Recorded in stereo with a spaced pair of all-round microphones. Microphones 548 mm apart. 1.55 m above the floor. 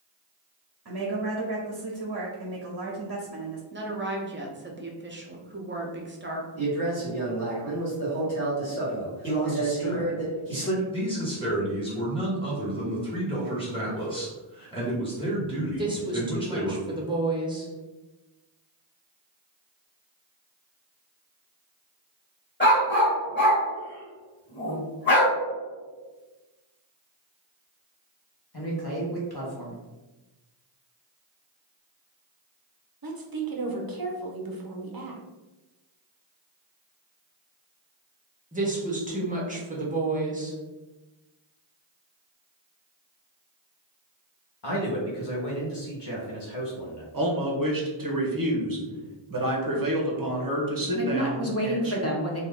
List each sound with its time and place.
0.8 s a woman speaking: 45° right (ahead or behind), 0.6 m
3.7 s a woman speaking: 25° right (ahead or behind), 0.5 m
6.6 s a man speaking: 30° left (ahead or behind), 1.4 m
9.2 s a man speaking: 30° left (ahead or behind), 1.7 m
10.9 s a man speaking: 10° left (ahead or behind), 1.4 m
15.7 s a woman speaking: 10° right (ahead or behind), 0.6 m
22.6 s a dog barking: 20° left (ahead or behind), 1.7 m
28.5 s a man speaking: 45° left (ahead or behind), 1.0 m
33.0 s a woman speaking: 45° right (ahead or behind), 0.6 m
38.5 s a woman speaking: 15° right (ahead or behind), 1.0 m
44.6 s a man speaking: 50° left (ahead or behind), 0.8 m
47.1 s a man speaking: 40° right (ahead or behind), 0.8 m
50.9 s a woman speaking: 30° left (ahead or behind), 0.6 m